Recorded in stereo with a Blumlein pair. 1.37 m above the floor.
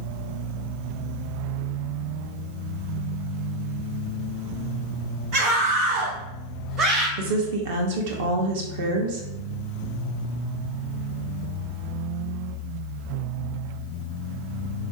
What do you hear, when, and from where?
5.3 s a scream: 45° right, 1.8 m; by 7.1 s 30° right, 0.9 m
7.2 s a woman speaking: 50° right, 0.9 m